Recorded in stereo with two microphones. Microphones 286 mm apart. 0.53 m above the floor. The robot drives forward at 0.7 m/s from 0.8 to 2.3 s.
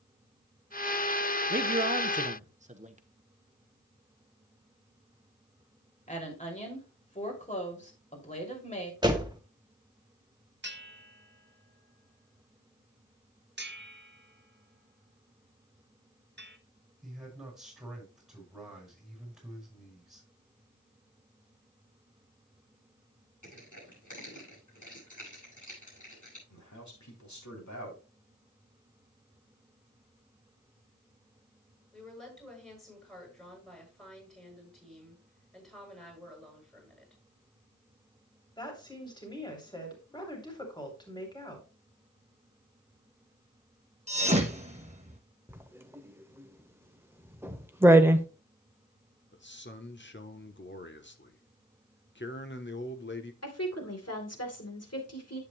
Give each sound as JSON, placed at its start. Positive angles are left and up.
{"t": 1.5, "sound": "a man speaking", "side_deg": -30, "distance_m": 0.8}
{"t": 6.1, "sound": "a woman speaking", "side_deg": 25, "distance_m": 2.5}
{"t": 9.0, "sound": "a door slam", "side_deg": -15, "distance_m": 1.3}
{"t": 10.6, "sound": "a bell", "side_deg": -35, "distance_m": 1.2}
{"t": 17.0, "sound": "a man speaking", "side_deg": 0, "distance_m": 6.0}
{"t": 23.4, "sound": "crushing", "side_deg": 80, "distance_m": 6.5}
{"t": 26.5, "sound": "a man speaking", "side_deg": 65, "distance_m": 3.5}
{"t": 31.9, "sound": "a woman speaking", "side_deg": 0, "distance_m": 7.0}
{"t": 38.6, "sound": "a woman speaking", "side_deg": 15, "distance_m": 3.0}
{"t": 44.1, "sound": "a thud", "side_deg": -20, "distance_m": 1.4}
{"t": 45.5, "sound": "writing", "side_deg": -10, "distance_m": 0.9}
{"t": 49.3, "sound": "a man speaking", "side_deg": 35, "distance_m": 1.1}
{"t": 53.4, "sound": "a woman speaking", "side_deg": 55, "distance_m": 2.5}